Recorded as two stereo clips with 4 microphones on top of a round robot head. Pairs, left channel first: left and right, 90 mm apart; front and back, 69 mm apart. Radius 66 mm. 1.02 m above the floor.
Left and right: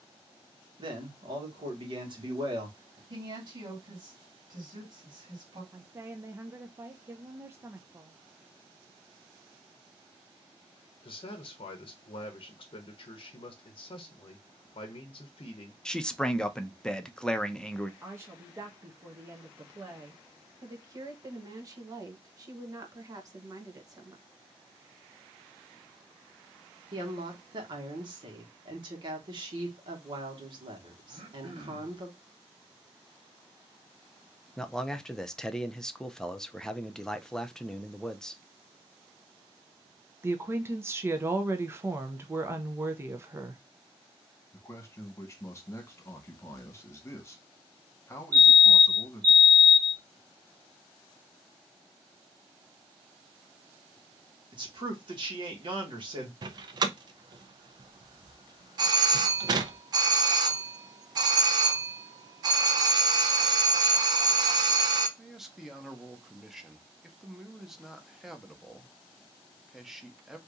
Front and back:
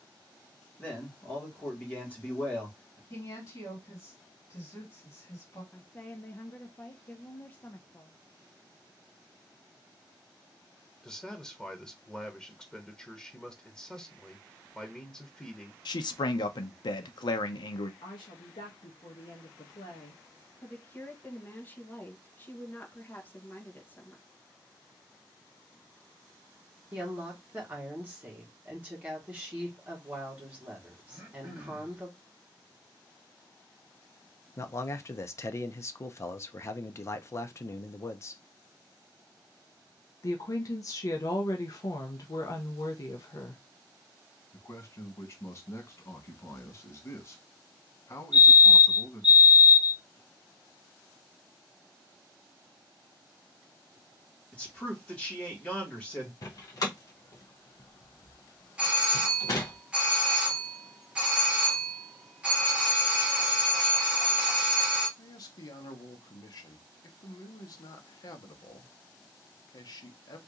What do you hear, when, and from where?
0.8 s a man speaking: 70° right, 1.6 m
3.1 s a woman speaking: 60° right, 2.0 m
5.7 s a woman speaking: 50° right, 0.5 m
11.0 s a man speaking: 80° left, 0.7 m
15.8 s a man speaking: 10° left, 0.6 m
18.0 s a woman speaking: 30° right, 0.9 m
20.6 s a woman speaking: 60° right, 1.0 m
26.9 s a woman speaking: 110° right, 1.4 m
31.1 s throat clearing: 115° right, 1.6 m
34.6 s a man speaking: 10° left, 0.5 m
40.2 s a woman speaking: 35° right, 0.6 m
44.5 s a man speaking: 40° left, 1.3 m
48.3 s a fire alarm: 120° right, 1.7 m
54.5 s a man speaking: 75° right, 1.7 m
56.4 s a door slam: 50° right, 0.6 m
58.8 s a doorbell: 110° right, 0.7 m
65.2 s a man speaking: 5° right, 0.9 m